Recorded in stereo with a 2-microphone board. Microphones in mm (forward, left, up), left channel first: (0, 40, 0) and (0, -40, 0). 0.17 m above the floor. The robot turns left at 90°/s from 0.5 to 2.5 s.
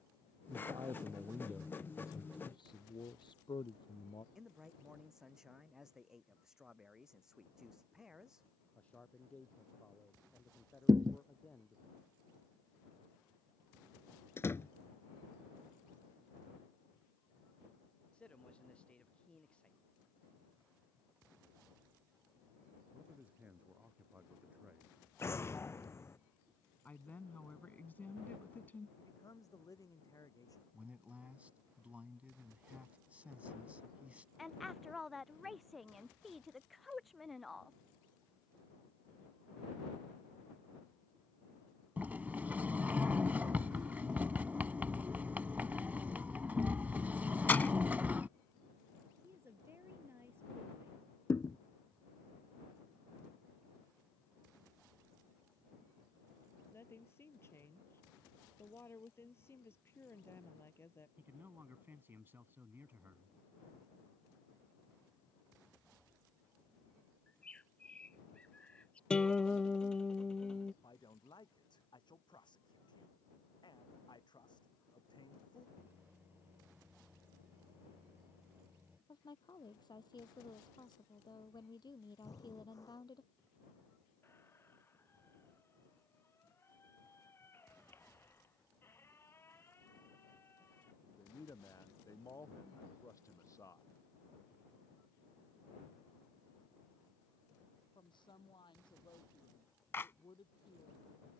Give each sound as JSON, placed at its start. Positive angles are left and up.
{"t": 0.5, "sound": "a man speaking", "azimuth_deg": -80}
{"t": 4.3, "sound": "a man speaking", "side_deg": -5}
{"t": 8.8, "sound": "a man speaking", "side_deg": 15}
{"t": 10.9, "sound": "a thud", "side_deg": -65}
{"t": 14.4, "sound": "a door slam", "side_deg": 30}
{"t": 18.1, "sound": "a man speaking", "side_deg": 15}
{"t": 22.9, "sound": "a man speaking", "side_deg": -20}
{"t": 25.2, "sound": "an explosion", "side_deg": 35}
{"t": 26.9, "sound": "a woman speaking", "side_deg": 25}
{"t": 29.0, "sound": "a man speaking", "side_deg": 45}
{"t": 30.7, "sound": "a man speaking", "side_deg": -20}
{"t": 34.4, "sound": "a woman speaking", "side_deg": 0}
{"t": 42.0, "sound": "a sliding door", "side_deg": -20}
{"t": 47.5, "sound": "breaking glass", "side_deg": 25}
{"t": 49.2, "sound": "a woman speaking", "side_deg": -30}
{"t": 51.3, "sound": "a thud", "side_deg": 40}
{"t": 56.7, "sound": "a woman speaking", "side_deg": 30}
{"t": 61.2, "sound": "a man speaking", "side_deg": -25}
{"t": 67.3, "sound": "a bird", "side_deg": 15}
{"t": 69.1, "sound": "a guitar", "side_deg": 10}
{"t": 70.8, "sound": "a man speaking", "side_deg": 70}
{"t": 75.8, "sound": "a microwave", "side_deg": -25}
{"t": 79.1, "sound": "a woman speaking", "side_deg": 60}
{"t": 82.2, "sound": "breathing", "side_deg": 45}
{"t": 84.2, "sound": "a squeak", "side_deg": 30}
{"t": 91.0, "sound": "a man speaking", "side_deg": 40}
{"t": 98.0, "sound": "a woman speaking", "side_deg": 75}
{"t": 99.9, "sound": "a clap", "side_deg": 30}